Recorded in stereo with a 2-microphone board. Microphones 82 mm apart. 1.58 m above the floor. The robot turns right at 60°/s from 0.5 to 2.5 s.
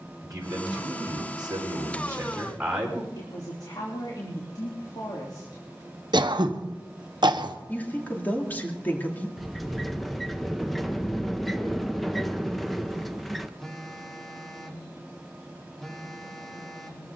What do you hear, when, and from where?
0.2 s a man speaking: 130° right, 5 m; by 3.0 s 10° right, 5 m
3.1 s a man speaking: 60° left (ahead or behind), 3 m
6.1 s throat clearing: 65° right (ahead or behind), 1.0 m
7.7 s a woman speaking: 20° left (ahead or behind), 2.5 m
9.4 s a sliding door: centre (ahead or behind), 0.7 m
13.6 s a phone buzzing: 5° left (ahead or behind), 1.4 m